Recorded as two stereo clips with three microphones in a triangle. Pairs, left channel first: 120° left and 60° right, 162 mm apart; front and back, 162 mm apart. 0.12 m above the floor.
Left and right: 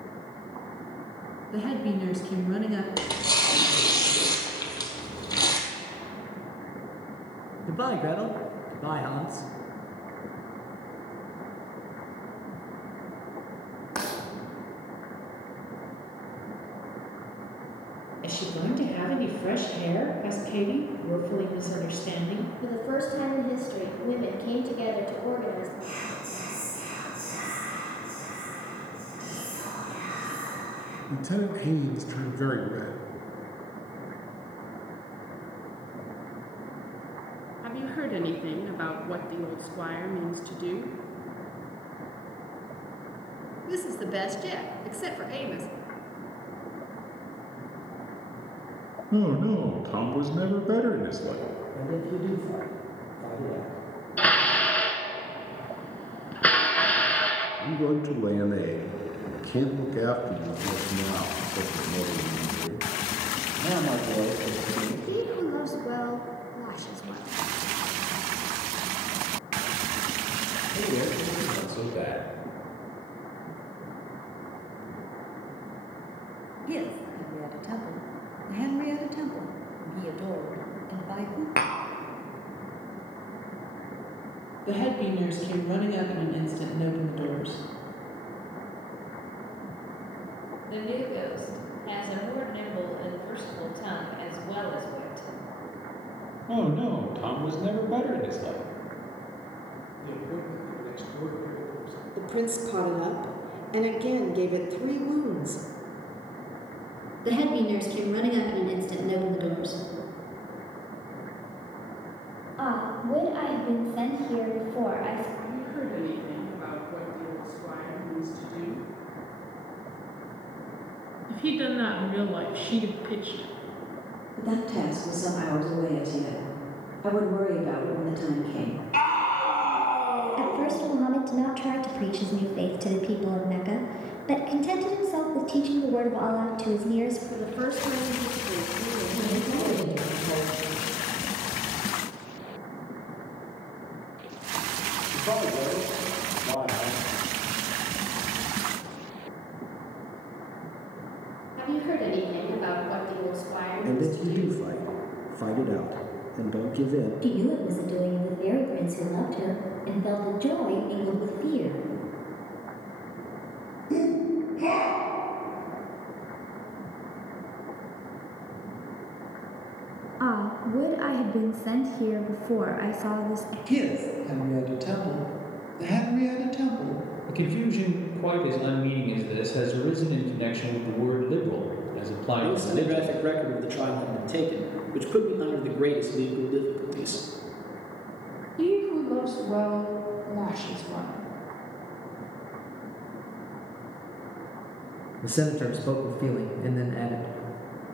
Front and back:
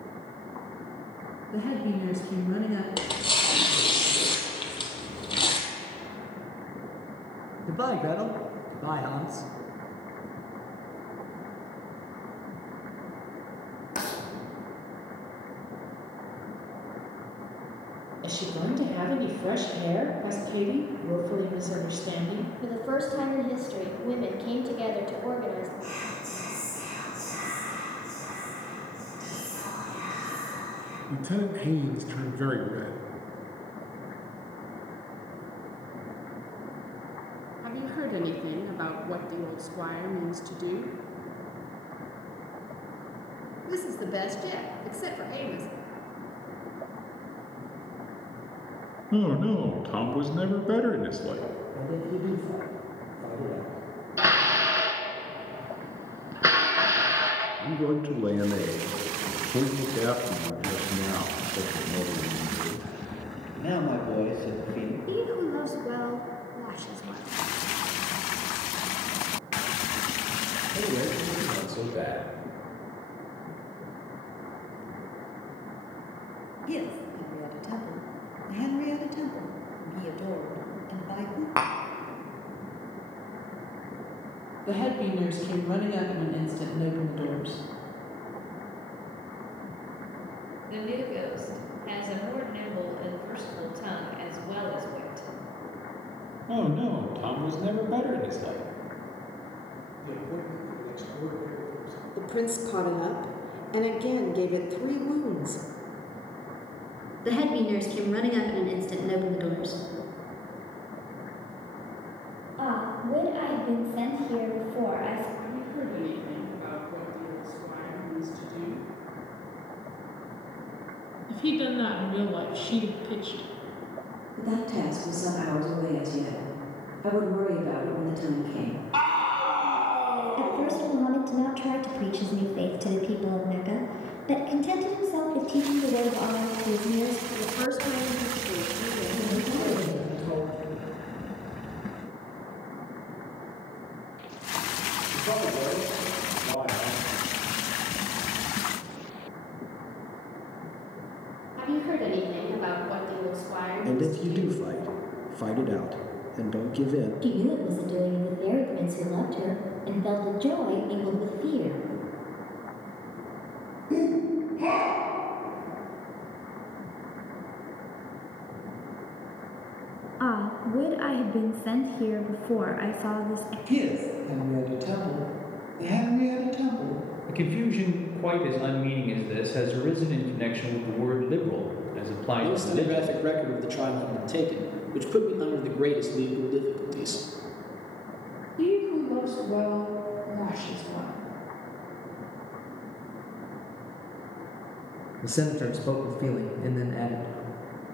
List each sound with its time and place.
1.5 s a woman speaking: 30° left, 1.7 m
3.0 s tearing paper: 55° left, 1.2 m
7.7 s a man speaking: 160° left, 1.1 m
13.9 s writing: 35° left, 4 m
18.2 s a woman speaking: 120° left, 3 m
22.6 s a woman speaking: 95° left, 3.5 m
25.8 s whispering: 70° left, 4.5 m
31.1 s a man speaking: 135° left, 1.0 m
37.6 s a woman speaking: 175° right, 1.2 m
43.7 s a woman speaking: 30° left, 1.3 m
49.1 s a man speaking: 75° right, 1.1 m
51.8 s a man speaking: 175° left, 3 m
54.2 s dishes clattering: 175° left, 0.9 m
57.6 s a man speaking: 120° left, 1.1 m
63.6 s a man speaking: 20° left, 2.5 m
65.1 s a woman speaking: 140° left, 1.1 m
70.8 s a man speaking: 120° left, 1.9 m
76.7 s a woman speaking: 15° left, 1.7 m
81.6 s tapping: 110° left, 1.7 m
84.7 s a woman speaking: 80° left, 3 m
90.7 s a woman speaking: 175° left, 3 m
96.5 s a man speaking: 145° right, 2.5 m
100.0 s a man speaking: 60° left, 3.5 m
102.2 s a woman speaking: 35° right, 1.4 m
107.2 s a woman speaking: 80° right, 1.6 m
112.6 s a woman speaking: 145° right, 4 m
115.4 s a woman speaking: 140° right, 5 m
121.3 s a woman speaking: 10° left, 1.5 m
124.4 s a woman speaking: 155° right, 3.5 m
128.9 s a scream: 125° left, 3.5 m
130.4 s a woman speaking: 35° left, 2.5 m
137.3 s a woman speaking: 45° right, 1.4 m
139.1 s a woman speaking: 130° left, 3.5 m
145.1 s a man speaking: 30° left, 4.5 m
151.6 s a woman speaking: 150° left, 4 m
153.8 s a man speaking: 90° right, 1.2 m
157.2 s a woman speaking: 125° left, 3.5 m
163.9 s a shout: 100° left, 3 m
170.2 s a woman speaking: 55° right, 1.1 m
173.7 s a woman speaking: 150° right, 2.5 m
177.3 s a man speaking: 80° left, 2.5 m
182.4 s a man speaking: 125° right, 2.0 m
188.6 s a woman speaking: 35° left, 4 m
195.2 s a man speaking: 55° left, 1.2 m